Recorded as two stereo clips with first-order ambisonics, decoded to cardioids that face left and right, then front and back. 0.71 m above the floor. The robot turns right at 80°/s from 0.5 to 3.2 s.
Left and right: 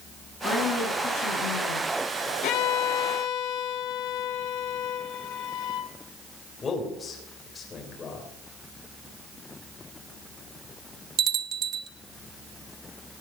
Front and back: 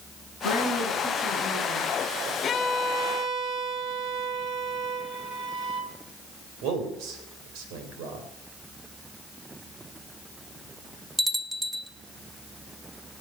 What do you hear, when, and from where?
0.4 s a woman speaking: 20° left, 5 m; by 1.9 s 135° left, 5 m
2.4 s a violin: 65° left, 1.5 m; by 5.9 s 125° left, 1.5 m
6.6 s a man speaking: 160° left, 3.5 m
11.2 s a bell: 105° right, 0.8 m